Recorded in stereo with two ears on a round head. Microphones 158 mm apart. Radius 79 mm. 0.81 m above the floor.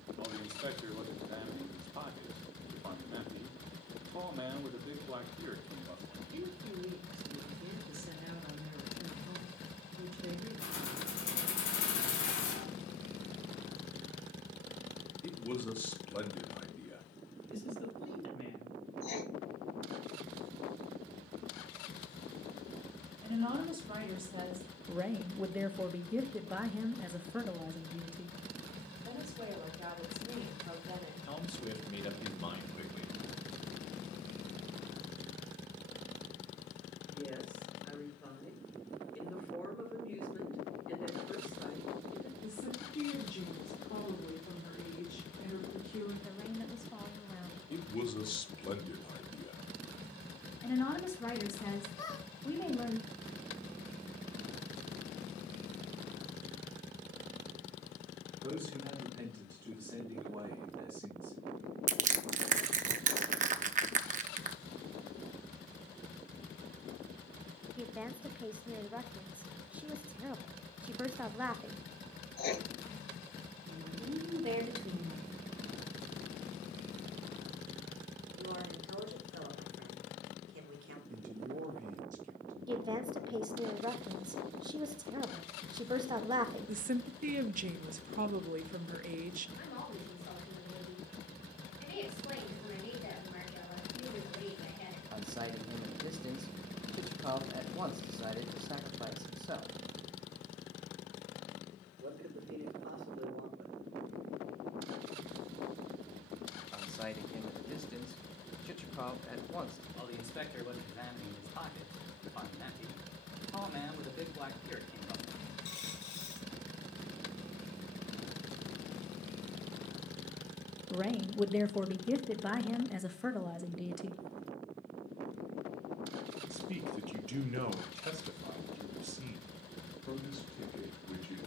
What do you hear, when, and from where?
0.2 s a man speaking: 25° right (ahead or behind), 1.3 m
6.3 s a woman speaking: 60° right (ahead or behind), 1.6 m
10.6 s keys jangling: 80° left, 5.5 m
15.2 s a man speaking: 10° left (ahead or behind), 1.7 m
17.5 s a man speaking: 80° left, 5 m
19.0 s writing: 55° left (ahead or behind), 2.5 m
23.2 s a woman speaking: 30° right (ahead or behind), 2 m
24.9 s a woman speaking: 10° right (ahead or behind), 1.0 m
29.0 s a woman speaking: 25° right (ahead or behind), 4.5 m
31.2 s a man speaking: 30° left (ahead or behind), 1.3 m
37.1 s a woman speaking: 10° left (ahead or behind), 4 m
42.4 s a woman speaking: 45° left (ahead or behind), 2.5 m
46.2 s a woman speaking: 5° left (ahead or behind), 0.8 m
47.7 s a man speaking: 30° left (ahead or behind), 1.3 m
50.6 s a woman speaking: 15° left (ahead or behind), 1.3 m
52.0 s a squeak: 20° left (ahead or behind), 0.8 m
58.4 s a man speaking: 20° right (ahead or behind), 4 m
61.9 s crushing: 45° right (ahead or behind), 0.6 m
67.8 s a woman speaking: 5° right (ahead or behind), 0.6 m
72.4 s writing: 55° left (ahead or behind), 0.9 m
73.7 s a woman speaking: 35° right (ahead or behind), 3 m
78.3 s a woman speaking: 75° right (ahead or behind), 2.5 m
81.1 s a man speaking: 45° right (ahead or behind), 0.7 m
82.7 s a woman speaking: 25° right (ahead or behind), 0.8 m
86.7 s a woman speaking: 45° right (ahead or behind), 0.6 m
89.6 s a woman speaking: 55° left (ahead or behind), 3 m
95.1 s a man speaking: 25° right (ahead or behind), 0.8 m
102.0 s a man speaking: 70° right (ahead or behind), 3 m
106.7 s a man speaking: 5° left (ahead or behind), 1.0 m
109.9 s a man speaking: 15° left (ahead or behind), 2 m
115.7 s a dropped coin: 90° left, 4.5 m
120.9 s a woman speaking: centre (ahead or behind), 0.7 m
126.5 s a man speaking: 40° right (ahead or behind), 1.0 m
130.1 s a man speaking: 30° left (ahead or behind), 4 m